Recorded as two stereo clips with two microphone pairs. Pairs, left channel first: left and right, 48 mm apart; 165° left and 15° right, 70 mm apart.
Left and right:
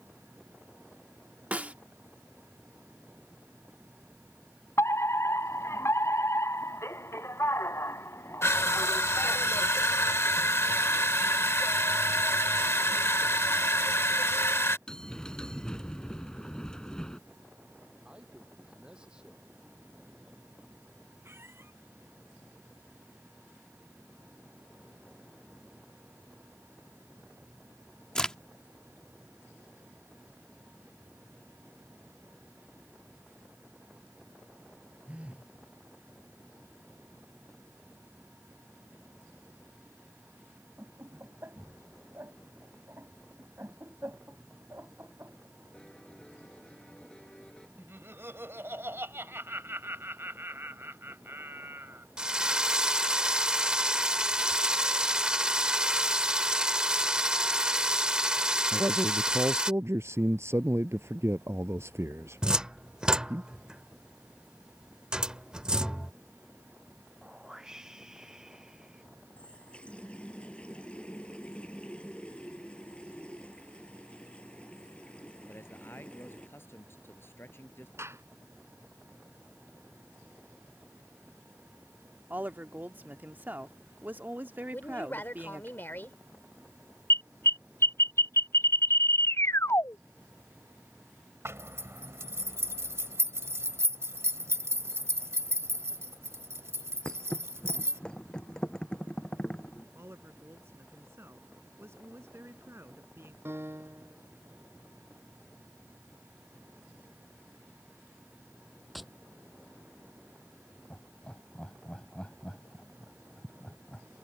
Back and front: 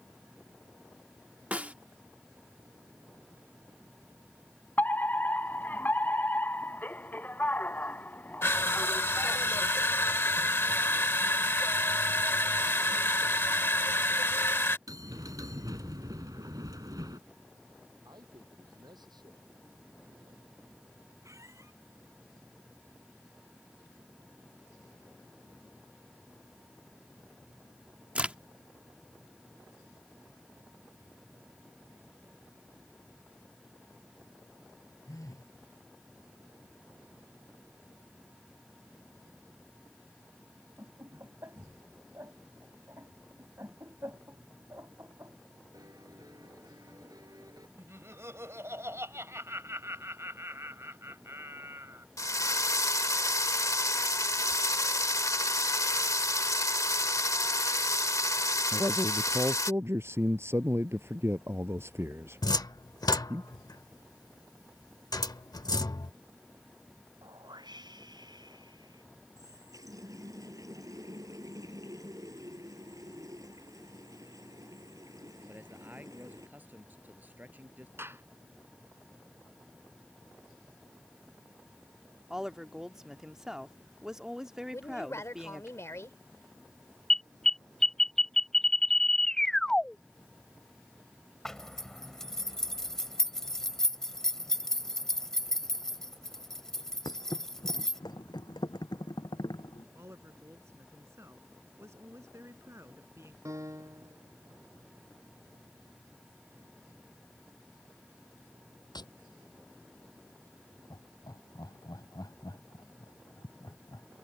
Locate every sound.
1.5 s a snare drum: 65° right
4.8 s a fire alarm: 105° left
8.4 s crushing: 110° left
14.9 s a bell: 15° left
18.1 s a man speaking: 20° right
21.2 s a squeak: 60° right
28.1 s a crack: 35° left
35.1 s a phone buzzing: 155° right
40.8 s laughter: 65° right
45.7 s a piano: 15° left
47.8 s laughter: 60° right
52.2 s a drill: 165° right
58.7 s a man speaking: 65° right
62.4 s a cupboard door: 165° right
67.2 s a whoosh: 15° right
69.4 s a running tap: 20° left
75.5 s a man speaking: 50° left
78.0 s a gunshot: 70° right
82.3 s a woman speaking: 90° right
84.7 s a woman speaking: 125° left
87.1 s an alarm: 85° left
91.5 s a zipper: 110° right
97.0 s a thud: 160° left
100.0 s a woman speaking: 65° right
103.5 s a piano: 55° right
109.0 s tapping: straight behind
110.9 s laughter: 155° left